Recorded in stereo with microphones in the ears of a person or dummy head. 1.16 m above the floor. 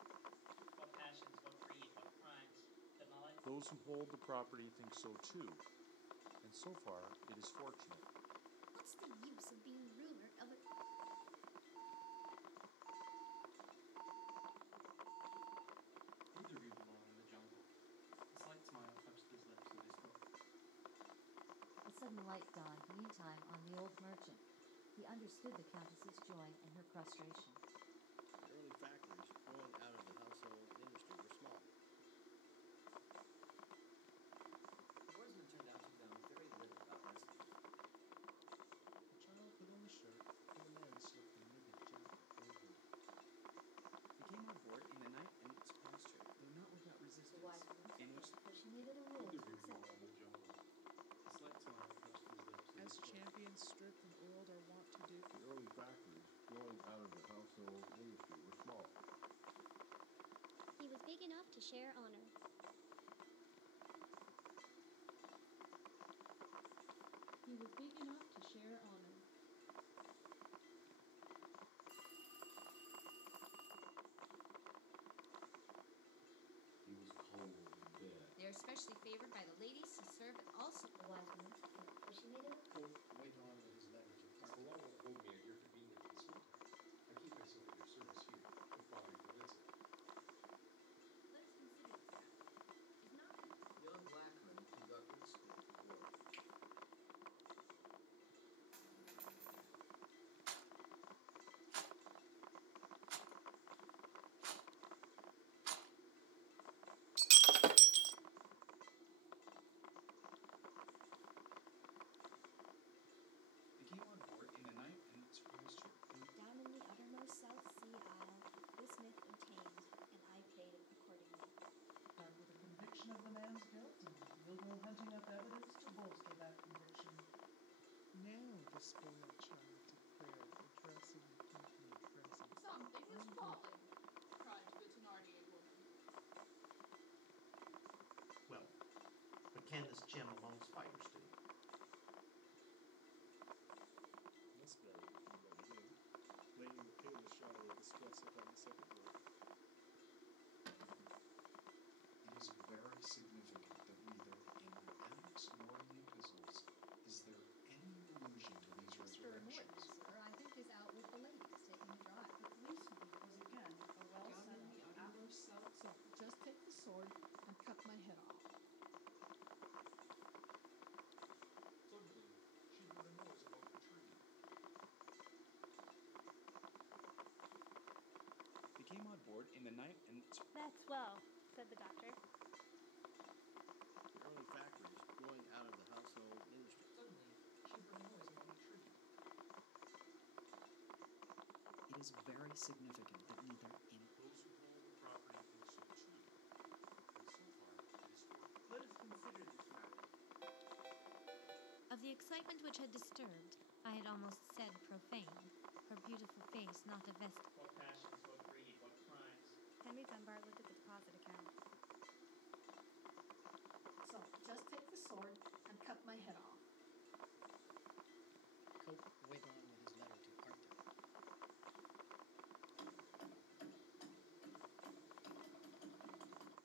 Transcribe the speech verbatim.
What passions, what greed, what crimes could my life? Those who hold the property think so too, and so far it is fortunate. What's the use of being ruler of a... Neither of you belong in the jungle. A slight smile touched his lips as he spoke. A sudden light dawned meantime on the old merchant. He understood the Countess's joy and her frustration. The early factories growing out of the household industry were small. The oarsmen turned out to know very little about recipes. The child put on the shirt, and the man slipped the knitted jacket over. They came on board in the night and its posture, though not without resistance, in which she needed a will to accept. A slight smile touched his lips. As champions stripped and oiled are wont to do. The early factories growing out of the household industry were small. He was big enough to share honor. He was big enough to share honor. He was cold in bed. They are especially favored by the ladies who serve and also the wise women. She made it wait on with his letter to Carl. The law won't hold me at your convenient consult. I keep myself at your service here, if Father permits it. Let us consider this matter. Is not it? Young Blackman conducted school of war. Of the man's guilt, and we'll go hunting up evidence to bolster that conviction. Now the spoiled child declared, addressing the company present. Something is falling, cried the Thenardier woman. Well, what can this gem amongst fighters do? Miss Berry, you ready in, laying the palest shadow of distress upon the second word. It is very significant that neither in the Annex nor in the epistles is there any allusion to these resurrections. Sir, I think he's out with the ladies, taking a drive. The policeman was again a well-set up. So just take the sword and cut my head off. Suddenly, she heard a noise above the tree. They came on board in the night and... That's well, said the doctor. The early factories growing out of the household industry. Suddenly, she heard a noise among the tree. It is very significant that neither in... Those who hold the property think so too. And so far, it is working. Let us consider this matter. Of the excitement which had disturbed, I had almost said profane. Her beautiful face not a vest... What passions, what greed, what crimes. Henry Dunbar looked at the deposit account. So, just take the sword and cut my head off. Cope went on with his letter to Arthur.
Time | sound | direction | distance
0.8 | a man speaking | 5° left (ahead or behind) | 9 m
3.5 | a man speaking | 20° right (ahead or behind) | 0.5 m
8.8 | a woman speaking | 80° right | 1.4 m
10.7 | an alarm | centre (ahead or behind) | 1.9 m
16.3 | a man speaking | 10° left (ahead or behind) | 7.5 m
21.8 | a woman speaking | 10° right (ahead or behind) | 0.7 m
28.4 | a man speaking | 40° right (ahead or behind) | 0.8 m
35.1 | a man speaking | 35° right (ahead or behind) | 2.5 m
39.1 | a man speaking | 40° left (ahead or behind) | 0.9 m
44.2 | a man speaking | 60° right (ahead or behind) | 1.0 m
47.3 | a woman speaking | 10° left (ahead or behind) | 2.5 m
49.2 | a man speaking | centre (ahead or behind) | 9 m
52.8 | a woman speaking | 35° right (ahead or behind) | 0.5 m
55.3 | a man speaking | 10° right (ahead or behind) | 1.2 m
60.8 | a woman speaking | 35° right (ahead or behind) | 0.5 m
67.5 | a woman speaking | 30° left (ahead or behind) | 1.4 m
71.9 | a phone ringing | 30° left (ahead or behind) | 2 m
76.8 | a man speaking | 30° left (ahead or behind) | 6.5 m
78.4 | a woman speaking | 55° left (ahead or behind) | 1.0 m
81.0 | a woman speaking | 5° right (ahead or behind) | 6.5 m
82.7 | a man speaking | 35° left (ahead or behind) | 8.5 m
84.4 | a man speaking | 40° right (ahead or behind) | 3.5 m
91.3 | a man speaking | 70° left (ahead or behind) | 1.8 m
93.8 | a man speaking | 75° left (ahead or behind) | 2 m
96.3 | a finger snap | 5° left (ahead or behind) | 8 m
98.7 | a dropped coin | 5° left (ahead or behind) | 2 m
100.5 | a rattle | 70° right (ahead or behind) | 1.3 m
107.2 | breaking glass | 40° right (ahead or behind) | 0.8 m
113.8 | a man speaking | 35° left (ahead or behind) | 6.5 m
116.4 | a woman speaking | 30° right (ahead or behind) | 1.7 m
122.2 | a woman speaking | 15° left (ahead or behind) | 8 m
128.1 | a woman speaking | 30° left (ahead or behind) | 0.7 m
132.6 | a woman speaking | 20° left (ahead or behind) | 3.5 m
138.5 | a man speaking | 10° left (ahead or behind) | 3 m
144.5 | a man speaking | 65° right (ahead or behind) | 1.5 m
150.7 | a cupboard door | 70° right (ahead or behind) | 0.7 m
152.2 | a man speaking | 35° left (ahead or behind) | 4 m
159.0 | a woman speaking | 15° left (ahead or behind) | 2 m
162.4 | a woman speaking | 5° left (ahead or behind) | 7 m
164.2 | a woman speaking | centre (ahead or behind) | 9 m
165.7 | a woman speaking | 60° right (ahead or behind) | 0.7 m
171.9 | a man speaking | 25° left (ahead or behind) | 5 m
178.8 | a man speaking | 30° left (ahead or behind) | 0.8 m
180.5 | a woman speaking | 10° left (ahead or behind) | 0.5 m
184.1 | a man speaking | 75° right (ahead or behind) | 1.0 m
186.9 | a man speaking | 35° left (ahead or behind) | 6 m
191.9 | a man speaking | 85° left | 1.0 m
194.2 | a man speaking | 90° right | 2 m
198.7 | a man speaking | 15° left (ahead or behind) | 2 m
200.4 | a ringtone | 15° right (ahead or behind) | 0.7 m
201.9 | a woman speaking | 80° left | 0.5 m
207.6 | a man speaking | 20° left (ahead or behind) | 5 m
209.8 | a woman speaking | 15° right (ahead or behind) | 0.6 m
214.0 | a woman speaking | 15° right (ahead or behind) | 2.5 m
218.8 | a man speaking | 45° left (ahead or behind) | 0.8 m
222.8 | keys jangling | 35° left (ahead or behind) | 4 m